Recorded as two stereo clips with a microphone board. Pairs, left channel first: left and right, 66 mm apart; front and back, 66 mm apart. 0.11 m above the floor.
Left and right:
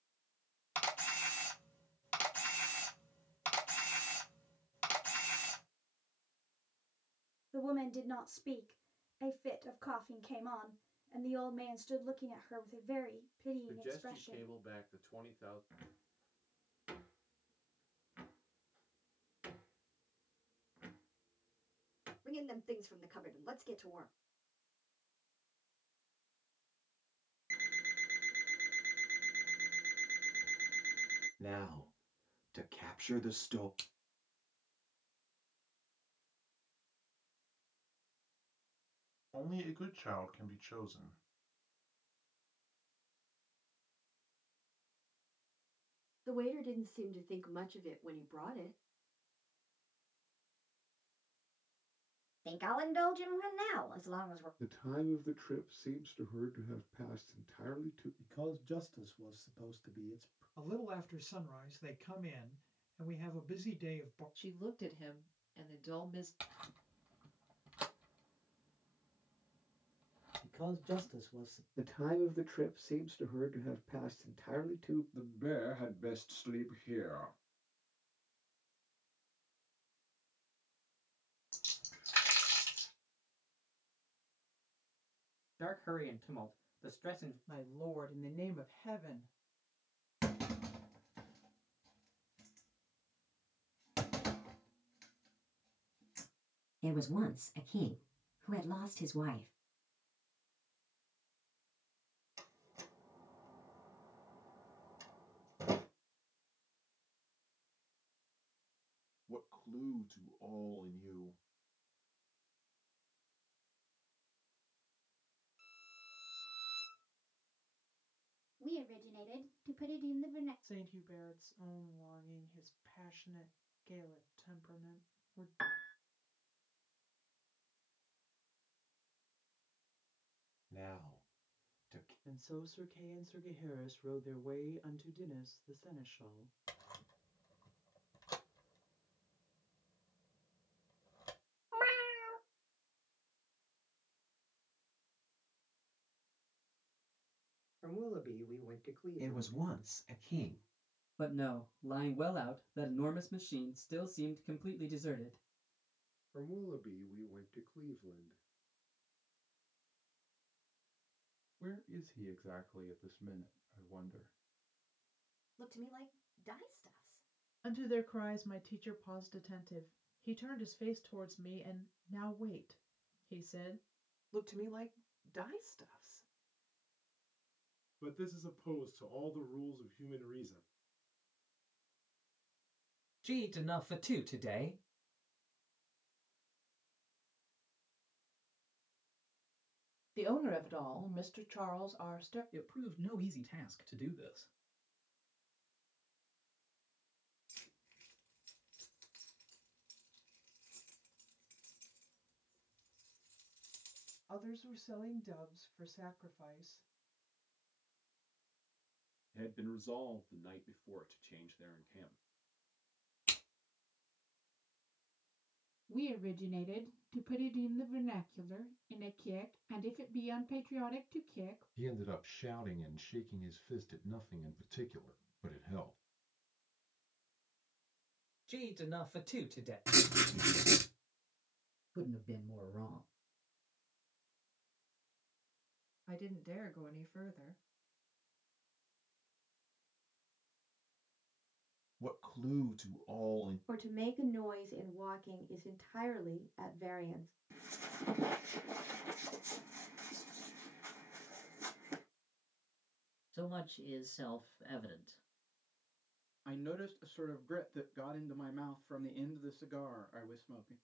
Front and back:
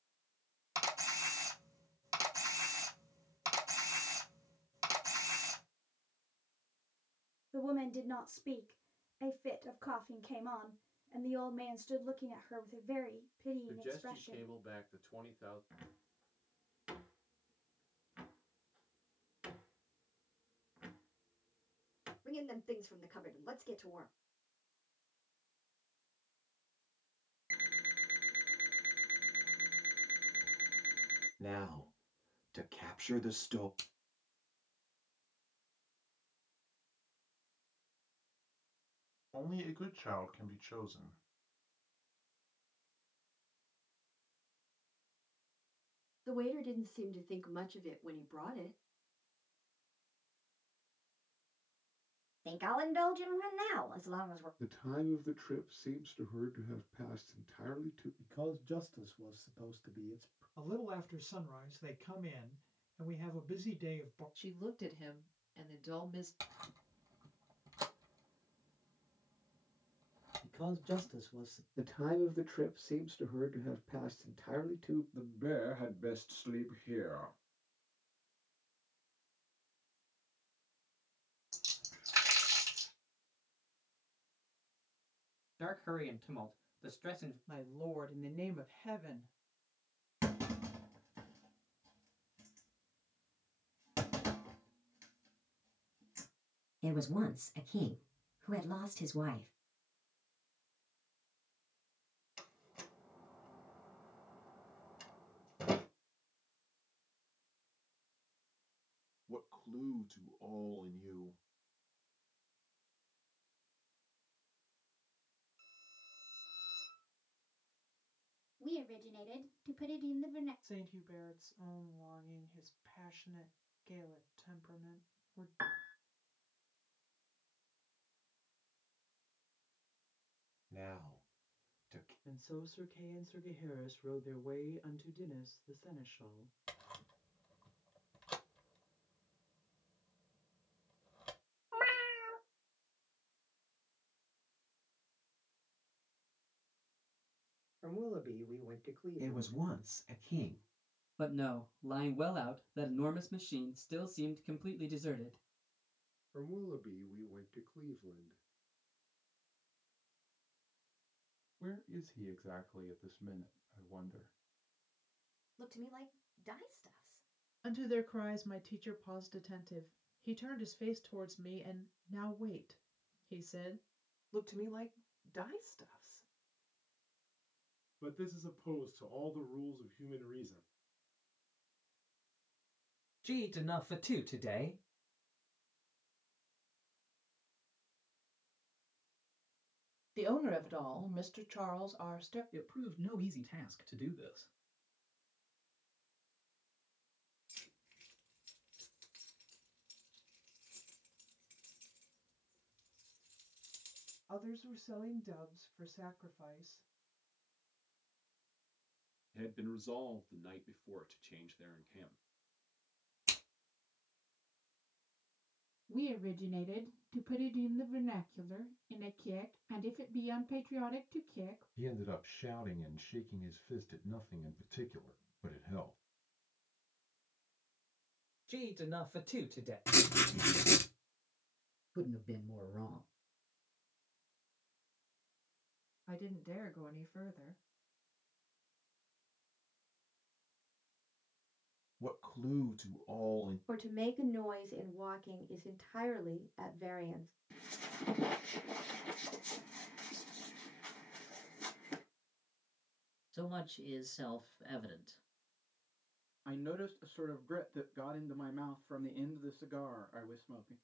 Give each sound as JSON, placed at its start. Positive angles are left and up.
{"t": 0.8, "sound": "a camera shutter", "azimuth_deg": 150, "distance_m": 1.2}
{"t": 7.5, "sound": "a woman speaking", "azimuth_deg": -170, "distance_m": 2.0}
{"t": 13.7, "sound": "a man speaking", "azimuth_deg": 55, "distance_m": 1.5}
{"t": 15.7, "sound": "a cupboard door", "azimuth_deg": -120, "distance_m": 0.7}
{"t": 22.2, "sound": "a woman speaking", "azimuth_deg": -35, "distance_m": 1.1}
{"t": 27.5, "sound": "an alarm clock", "azimuth_deg": -125, "distance_m": 0.7}
{"t": 31.4, "sound": "a man speaking", "azimuth_deg": -115, "distance_m": 1.1}
{"t": 33.8, "sound": "scissors", "azimuth_deg": -165, "distance_m": 0.5}
{"t": 39.3, "sound": "a man speaking", "azimuth_deg": 15, "distance_m": 1.2}
{"t": 46.3, "sound": "a woman speaking", "azimuth_deg": -75, "distance_m": 1.1}
{"t": 52.5, "sound": "a woman speaking", "azimuth_deg": 145, "distance_m": 1.3}
{"t": 54.6, "sound": "a man speaking", "azimuth_deg": -125, "distance_m": 1.6}
{"t": 58.2, "sound": "a man speaking", "azimuth_deg": -170, "distance_m": 1.1}
{"t": 60.6, "sound": "a man speaking", "azimuth_deg": 175, "distance_m": 2.0}
{"t": 64.3, "sound": "a woman speaking", "azimuth_deg": 130, "distance_m": 1.6}
{"t": 66.4, "sound": "a camera shutter", "azimuth_deg": -155, "distance_m": 0.7}
{"t": 70.4, "sound": "a man speaking", "azimuth_deg": -60, "distance_m": 1.2}
{"t": 71.8, "sound": "a man speaking", "azimuth_deg": -125, "distance_m": 1.3}
{"t": 75.1, "sound": "a man speaking", "azimuth_deg": -160, "distance_m": 1.2}
{"t": 81.5, "sound": "a splash", "azimuth_deg": 145, "distance_m": 1.3}
{"t": 85.6, "sound": "a man speaking", "azimuth_deg": 95, "distance_m": 1.3}
{"t": 87.5, "sound": "a woman speaking", "azimuth_deg": 120, "distance_m": 1.9}
{"t": 90.2, "sound": "a clunk", "azimuth_deg": 180, "distance_m": 2.0}
{"t": 96.8, "sound": "a woman speaking", "azimuth_deg": 130, "distance_m": 2.0}
{"t": 102.4, "sound": "a door slam", "azimuth_deg": -95, "distance_m": 1.4}
{"t": 109.3, "sound": "a man speaking", "azimuth_deg": 100, "distance_m": 1.2}
{"t": 115.6, "sound": "a violin", "azimuth_deg": 0, "distance_m": 1.6}
{"t": 118.6, "sound": "a woman speaking", "azimuth_deg": -80, "distance_m": 1.7}
{"t": 120.6, "sound": "a woman speaking", "azimuth_deg": 125, "distance_m": 1.5}
{"t": 125.6, "sound": "a piano", "azimuth_deg": -175, "distance_m": 0.5}
{"t": 130.7, "sound": "a man speaking", "azimuth_deg": 135, "distance_m": 1.9}
{"t": 132.2, "sound": "a woman speaking", "azimuth_deg": -30, "distance_m": 1.2}
{"t": 136.7, "sound": "a camera shutter", "azimuth_deg": 80, "distance_m": 0.6}
{"t": 141.7, "sound": "a cat meowing", "azimuth_deg": -120, "distance_m": 0.9}
{"t": 147.8, "sound": "a man speaking", "azimuth_deg": 160, "distance_m": 1.4}
{"t": 149.2, "sound": "a woman speaking", "azimuth_deg": 180, "distance_m": 2.0}
{"t": 151.2, "sound": "a man speaking", "azimuth_deg": 120, "distance_m": 2.0}
{"t": 156.3, "sound": "a man speaking", "azimuth_deg": 120, "distance_m": 1.1}
{"t": 161.6, "sound": "a man speaking", "azimuth_deg": -75, "distance_m": 1.6}
{"t": 165.6, "sound": "a woman speaking", "azimuth_deg": 115, "distance_m": 1.7}
{"t": 167.6, "sound": "a woman speaking", "azimuth_deg": 80, "distance_m": 1.1}
{"t": 174.3, "sound": "a woman speaking", "azimuth_deg": -35, "distance_m": 1.1}
{"t": 178.0, "sound": "a man speaking", "azimuth_deg": 25, "distance_m": 1.4}
{"t": 183.2, "sound": "a man speaking", "azimuth_deg": -20, "distance_m": 1.5}
{"t": 190.2, "sound": "a woman speaking", "azimuth_deg": 110, "distance_m": 1.8}
{"t": 192.5, "sound": "a man speaking", "azimuth_deg": -135, "distance_m": 1.9}
{"t": 197.5, "sound": "keys jangling", "azimuth_deg": 140, "distance_m": 1.4}
{"t": 204.3, "sound": "a woman speaking", "azimuth_deg": 180, "distance_m": 2.0}
{"t": 209.3, "sound": "a man speaking", "azimuth_deg": 100, "distance_m": 1.2}
{"t": 213.3, "sound": "scissors", "azimuth_deg": 150, "distance_m": 0.7}
{"t": 215.9, "sound": "a woman speaking", "azimuth_deg": -145, "distance_m": 1.8}
{"t": 221.8, "sound": "a man speaking", "azimuth_deg": 5, "distance_m": 1.4}
{"t": 228.5, "sound": "a man speaking", "azimuth_deg": -160, "distance_m": 1.8}
{"t": 229.9, "sound": "writing", "azimuth_deg": -45, "distance_m": 0.6}
{"t": 231.9, "sound": "a man speaking", "azimuth_deg": -85, "distance_m": 2.0}
{"t": 236.1, "sound": "a woman speaking", "azimuth_deg": 20, "distance_m": 1.4}
{"t": 242.0, "sound": "a man speaking", "azimuth_deg": -10, "distance_m": 1.4}
{"t": 243.7, "sound": "a woman speaking", "azimuth_deg": -120, "distance_m": 1.2}
{"t": 247.5, "sound": "a squeak", "azimuth_deg": -70, "distance_m": 1.3}
{"t": 253.3, "sound": "a man speaking", "azimuth_deg": 85, "distance_m": 1.2}
{"t": 256.4, "sound": "a man speaking", "azimuth_deg": 180, "distance_m": 1.2}